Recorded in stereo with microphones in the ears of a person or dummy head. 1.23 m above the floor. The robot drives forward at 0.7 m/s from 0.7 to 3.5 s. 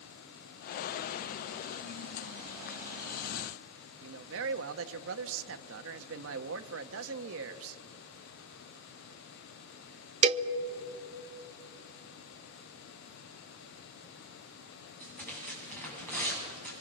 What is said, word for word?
You know very well that your brother's stepdaughter has been my ward for a dozen years.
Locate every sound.
4.0 s a man speaking: 65° right (ahead or behind), 1.0 m
10.2 s a cowbell: 25° right (ahead or behind), 0.7 m
15.0 s tearing paper: 10° left (ahead or behind), 8 m